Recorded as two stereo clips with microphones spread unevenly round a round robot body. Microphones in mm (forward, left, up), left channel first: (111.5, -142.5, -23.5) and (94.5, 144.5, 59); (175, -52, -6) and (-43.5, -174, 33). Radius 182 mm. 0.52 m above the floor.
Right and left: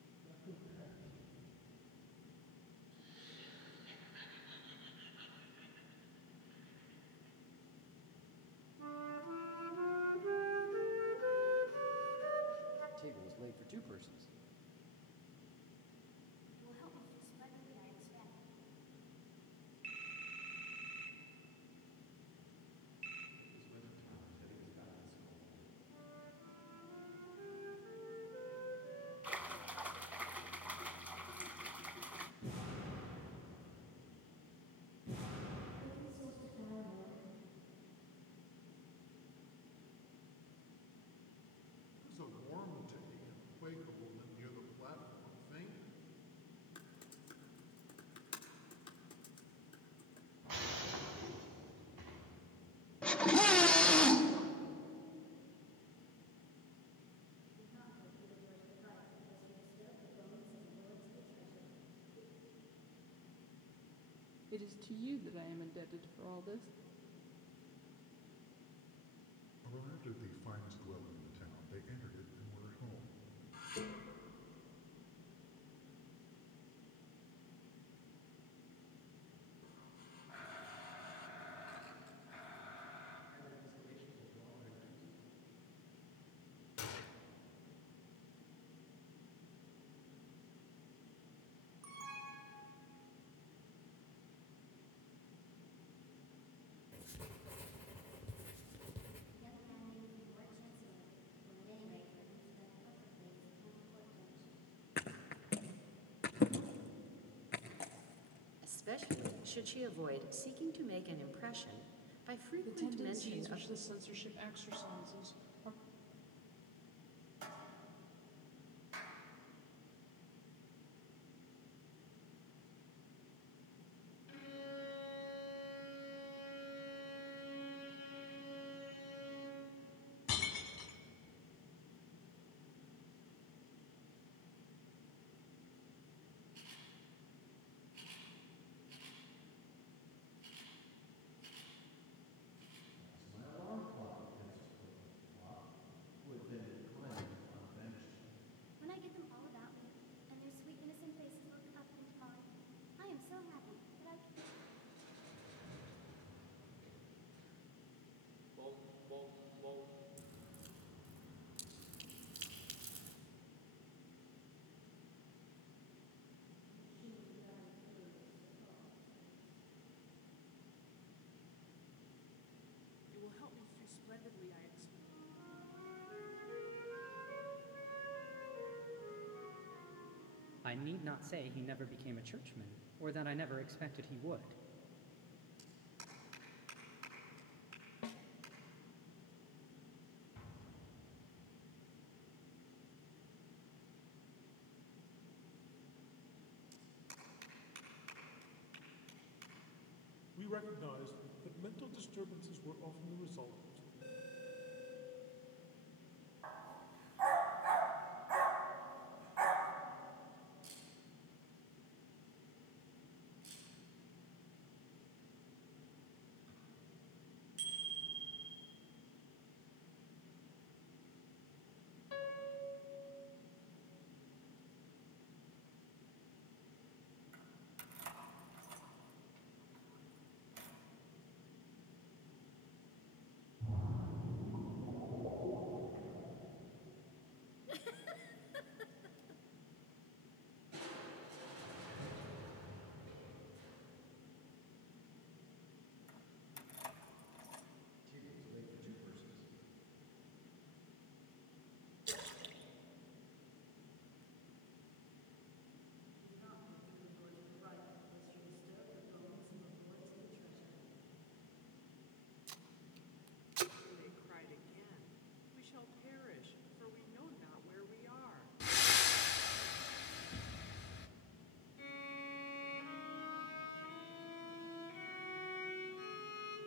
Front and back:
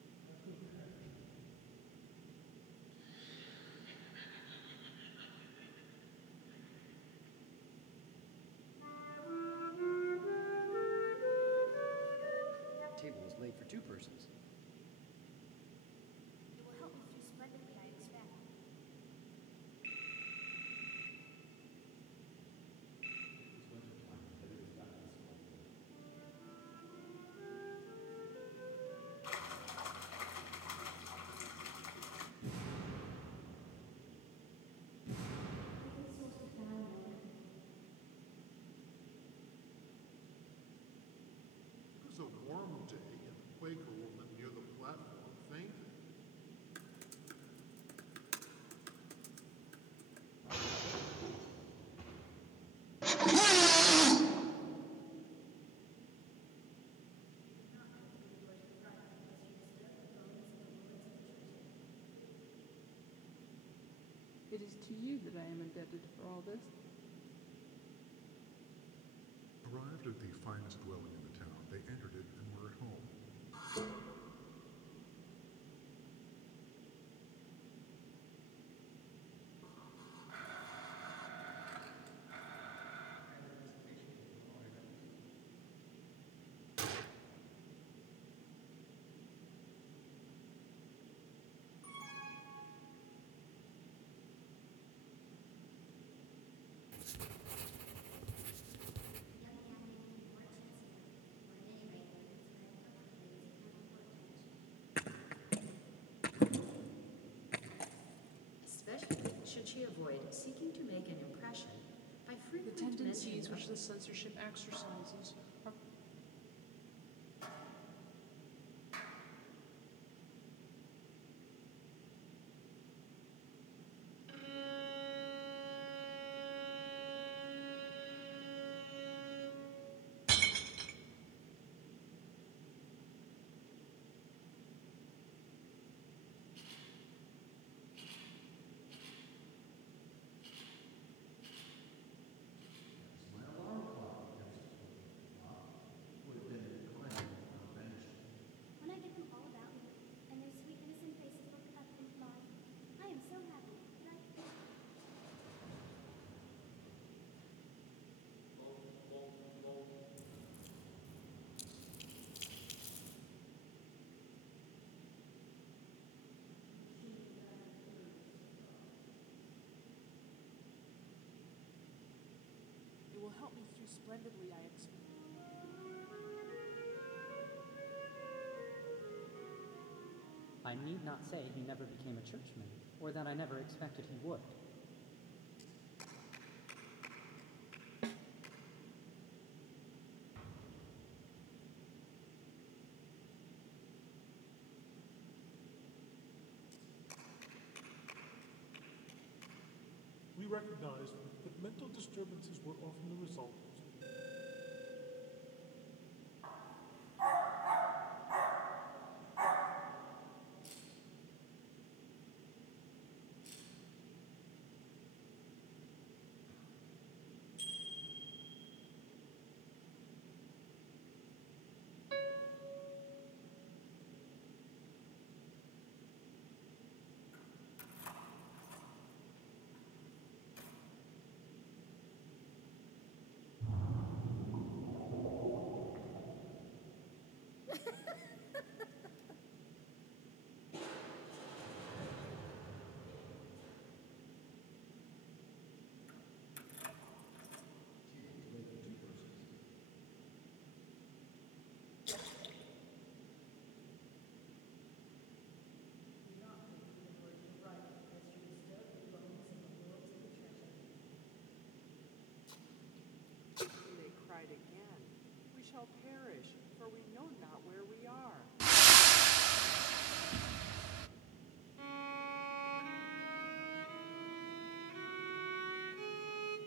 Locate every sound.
0.2 s a crack: 175° right, 7 m
2.9 s laughter: 150° left, 5.5 m
8.8 s a flute: 55° left, 1.9 m
13.0 s a man speaking: 170° right, 0.7 m
16.6 s a woman speaking: 130° right, 2.5 m
19.8 s a phone ringing: 150° left, 1.1 m
23.4 s a man speaking: 105° left, 9 m
25.9 s a flute: 125° left, 3.5 m
29.2 s a splash: 15° left, 0.8 m
32.4 s an explosion: 160° left, 8 m
35.8 s a woman speaking: 165° left, 3.5 m
42.0 s a man speaking: 125° right, 2 m
46.8 s typing on a keyboard: 120° right, 1.2 m
50.4 s breaking glass: 115° left, 5.5 m
53.0 s a scream: 40° right, 1.2 m
57.5 s a woman speaking: 170° right, 8 m
62.1 s a cowbell: 155° right, 7 m
64.5 s a woman speaking: straight ahead, 0.6 m
69.6 s a man speaking: 140° right, 1.6 m
73.5 s dishes clattering: 40° right, 0.9 m
80.3 s a blender: 170° right, 3.5 m
83.3 s a man speaking: 160° right, 10 m
86.8 s a gunshot: 110° right, 0.9 m
91.8 s an alarm: 80° left, 6 m
96.9 s writing: 175° right, 1.0 m
99.3 s a woman speaking: straight behind, 8.5 m
105.0 s a thud: 25° right, 1.8 m
108.6 s a woman speaking: 45° left, 1.5 m
112.7 s a woman speaking: 170° left, 0.9 m
114.7 s a cupboard door: 95° left, 4 m
118.9 s a clap: 155° left, 2.5 m
124.3 s a violin: 140° right, 3 m
130.3 s breaking glass: 140° right, 1.0 m
136.6 s a camera shutter: 140° left, 5 m
143.0 s a man speaking: 170° left, 4 m
147.1 s a microwave: 145° right, 0.7 m
148.8 s a woman speaking: 140° left, 1.5 m
154.4 s crushing: 75° left, 4 m
158.6 s singing: 50° left, 1.7 m
160.2 s dripping: 60° left, 4 m
166.7 s a woman speaking: 160° left, 6 m
173.1 s a woman speaking: 75° right, 1.0 m
175.0 s a flute: 140° left, 4.5 m
180.6 s a man speaking: 35° left, 0.6 m
185.6 s a clap: 80° left, 6.5 m
188.0 s a snare drum: 100° right, 0.7 m
190.3 s an explosion: 145° right, 2.5 m
196.7 s a clap: 80° left, 6.5 m
200.4 s a man speaking: 30° right, 2 m
204.0 s a phone ringing: 170° right, 3.5 m
206.4 s a dog barking: 135° left, 1.5 m
210.6 s a camera shutter: 120° left, 8 m
217.6 s a bicycle bell: 110° left, 5 m
222.1 s a piano: 110° right, 2 m
227.3 s keys jangling: 70° left, 2.5 m
233.6 s a splash: 165° left, 5.5 m
237.7 s a giggle: 45° right, 0.9 m
240.7 s crushing: 105° left, 8.5 m
246.1 s keys jangling: 10° right, 2 m
248.1 s a man speaking: 105° left, 7 m
252.1 s a splash: 45° left, 2.0 m
256.2 s a woman speaking: 75° left, 6 m
262.5 s tape being pulled: 100° left, 0.9 m
263.9 s a woman speaking: 70° right, 1.3 m
268.6 s breathing: 125° right, 0.5 m
271.8 s a violin: 135° right, 2.0 m